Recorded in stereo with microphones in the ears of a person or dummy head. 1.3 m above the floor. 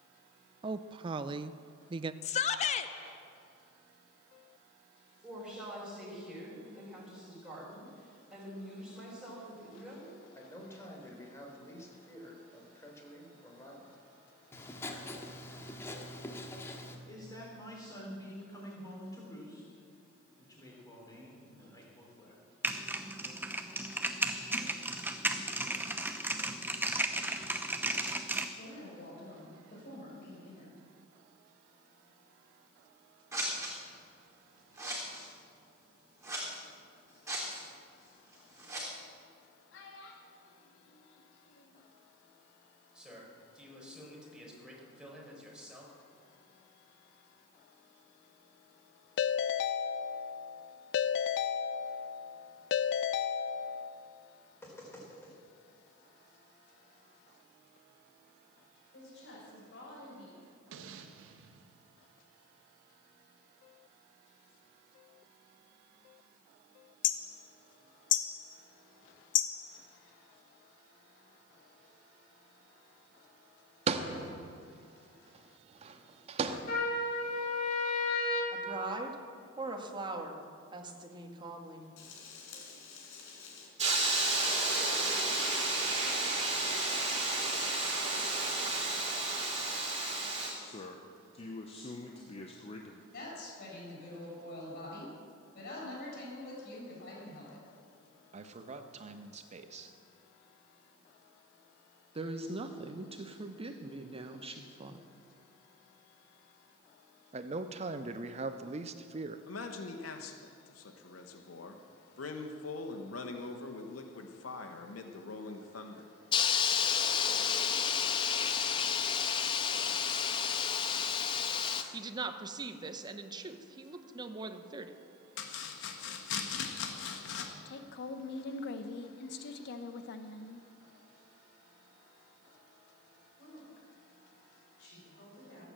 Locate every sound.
0.6 s a woman speaking: 30° right (ahead or behind), 0.6 m
2.2 s a shout: 35° left (ahead or behind), 0.6 m
5.2 s a woman speaking: centre (ahead or behind), 4 m
10.3 s a man speaking: 15° left (ahead or behind), 4 m
14.5 s writing: 10° left (ahead or behind), 1.7 m
17.1 s a man speaking: 25° left (ahead or behind), 4 m
22.6 s typing on a keyboard: 5° right (ahead or behind), 0.7 m
28.6 s a woman speaking: 65° left (ahead or behind), 5 m
33.3 s scissors: 10° right (ahead or behind), 3 m
39.7 s a child speaking: 75° left (ahead or behind), 1.6 m
43.0 s a man speaking: 10° right (ahead or behind), 5 m
49.2 s a ringtone: 70° left (ahead or behind), 0.6 m
54.5 s tapping: 15° left (ahead or behind), 4 m
58.9 s a woman speaking: 70° left (ahead or behind), 5.5 m
60.7 s an explosion: 80° right, 1.1 m
67.0 s hammering: 50° left (ahead or behind), 0.6 m
73.9 s a thud: 40° right (ahead or behind), 1.1 m
76.7 s a trumpet: 55° left (ahead or behind), 4.5 m
78.5 s a woman speaking: 35° right (ahead or behind), 1.8 m
82.0 s frying: 75° left (ahead or behind), 4 m
83.8 s a hiss: 30° right (ahead or behind), 2.5 m
90.6 s a man speaking: 35° left (ahead or behind), 1.0 m
93.1 s a woman speaking: 60° left (ahead or behind), 7 m
98.3 s a man speaking: 45° right (ahead or behind), 1.2 m
102.2 s a woman speaking: 25° right (ahead or behind), 1.1 m
107.3 s a man speaking: 30° right (ahead or behind), 0.6 m
109.5 s a man speaking: 80° left, 1.2 m
116.3 s a hiss: 30° left (ahead or behind), 1.0 m
121.9 s a woman speaking: 30° right (ahead or behind), 1.0 m
125.4 s chopping: 70° left (ahead or behind), 1.3 m
127.7 s a woman speaking: 65° left (ahead or behind), 0.9 m
133.4 s a woman speaking: 65° left (ahead or behind), 6.5 m